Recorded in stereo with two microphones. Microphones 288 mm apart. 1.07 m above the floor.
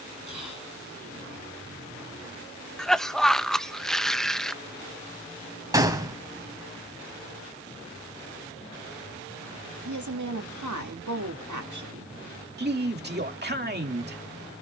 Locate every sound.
0.3 s whispering: 80° left, 9 m
2.8 s a cough: centre (ahead or behind), 0.8 m
5.7 s a gunshot: 10° right (ahead or behind), 3 m
9.8 s a woman speaking: 80° right, 2.5 m
12.6 s a man speaking: 35° right (ahead or behind), 2.5 m